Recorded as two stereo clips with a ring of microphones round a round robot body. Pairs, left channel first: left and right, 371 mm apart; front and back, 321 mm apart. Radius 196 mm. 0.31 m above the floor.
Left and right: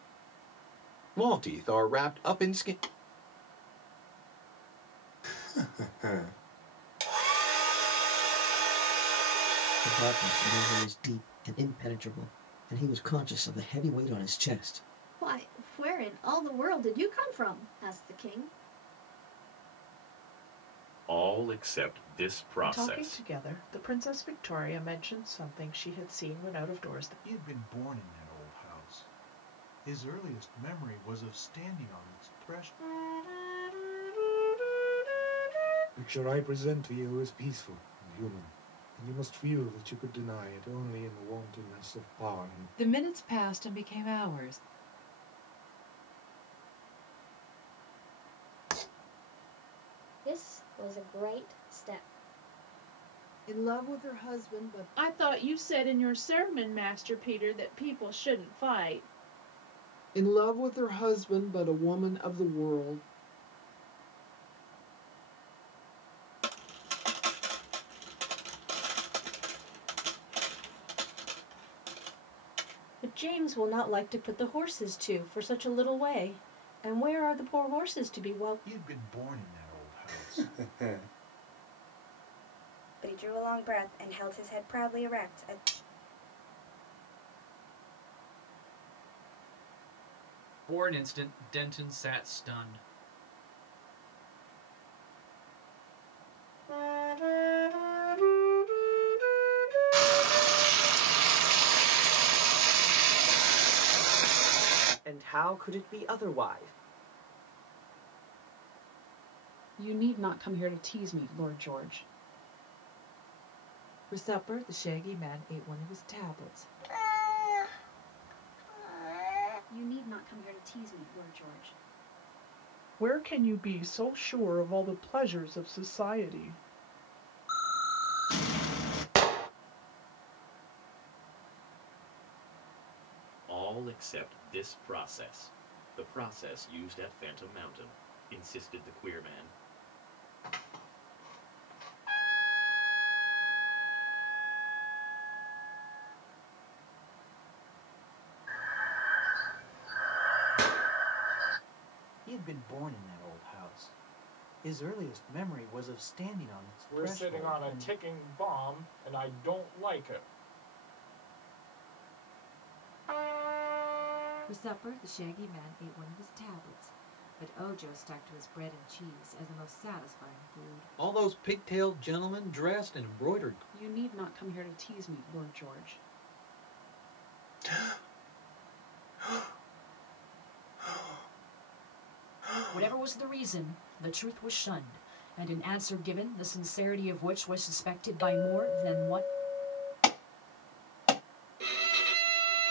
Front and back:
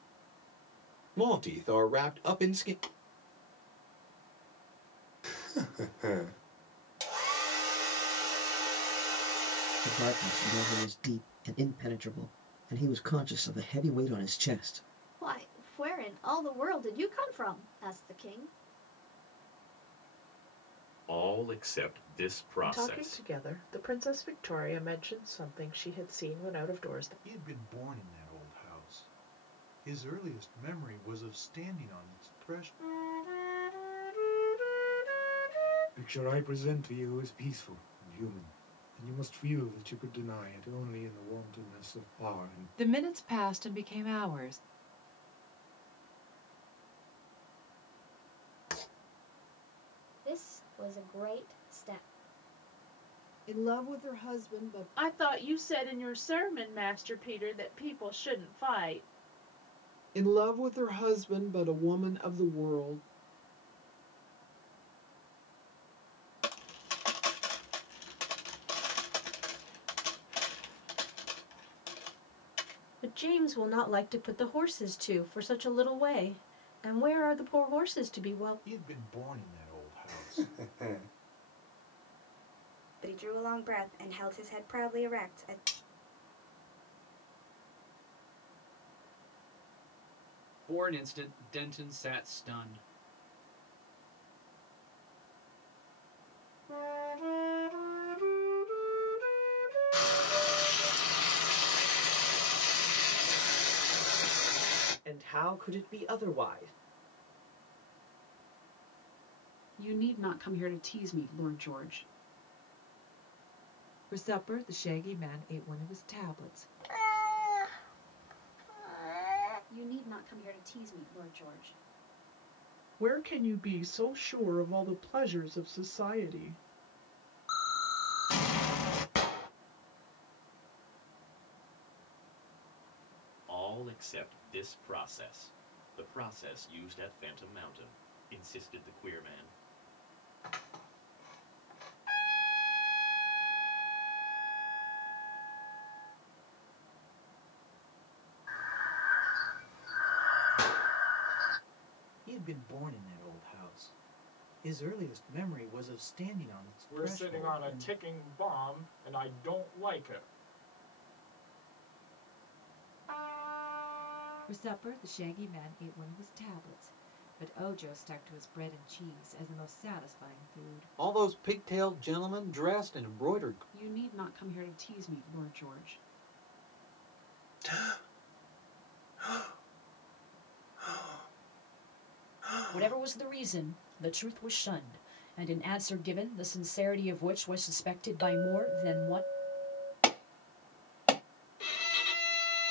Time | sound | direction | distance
1.2 | a man speaking | 170° left | 0.9 m
2.8 | tapping | 35° right | 1.6 m
5.2 | laughter | 95° left | 1.2 m
7.0 | a hair dryer | 110° right | 1.1 m
9.8 | a man speaking | 145° left | 1.7 m
15.2 | a woman speaking | 80° right | 0.9 m
21.1 | a man speaking | 10° right | 1.5 m
22.6 | a woman speaking | 75° left | 1.6 m
27.2 | a man speaking | 155° left | 1.4 m
32.8 | a flute | 5° left | 0.9 m
36.0 | a man speaking | 25° right | 1.0 m
42.8 | a woman speaking | 95° left | 0.9 m
48.7 | writing | 60° right | 0.7 m
50.2 | a woman speaking | 145° right | 1.0 m
53.5 | a woman speaking | 50° left | 1.0 m
55.0 | a woman speaking | 70° right | 1.1 m
60.1 | a woman speaking | 145° left | 0.9 m
66.4 | a dropped coin | 20° right | 0.7 m
73.0 | a woman speaking | 25° left | 1.4 m
78.7 | a man speaking | 55° right | 1.2 m
80.1 | laughter | 110° right | 1.0 m
83.0 | a woman speaking | 140° left | 1.3 m
85.7 | cutlery clinking | 30° right | 0.7 m
90.7 | a man speaking | 120° right | 1.1 m
96.7 | a flute | 110° right | 0.9 m
99.9 | frying | 45° right | 0.5 m
105.0 | a man speaking | 165° right | 0.9 m
109.8 | a woman speaking | 15° right | 1.1 m
114.1 | a woman speaking | 20° left | 0.9 m
116.8 | a cat meowing | 75° left | 1.2 m
119.7 | a woman speaking | 75° left | 1.7 m
123.0 | a woman speaking | 175° left | 1.0 m
127.5 | an explosion | 35° left | 0.7 m
129.2 | an explosion | 65° right | 0.8 m
133.5 | a man speaking | 45° right | 1.6 m
140.4 | scissors | 35° left | 1.4 m
142.1 | a trumpet | 55° left | 2.0 m
148.5 | breathing | 5° right | 1.5 m
150.6 | an explosion | 40° right | 1.3 m
152.3 | a man speaking | 175° left | 0.9 m
156.9 | a man speaking | 40° left | 1.9 m
163.1 | a trumpet | 135° right | 0.5 m
164.5 | a woman speaking | 60° left | 2 m
171.0 | a man speaking | 110° left | 1.2 m
173.7 | a woman speaking | straight ahead | 1.2 m
177.6 | a gasp | 40° left | 1.8 m
182.7 | a woman speaking | 55° left | 1.6 m
188.2 | a clink | 60° left | 1.5 m
190.0 | an alarm | 85° left | 1.3 m
191.6 | a violin | 25° right | 0.8 m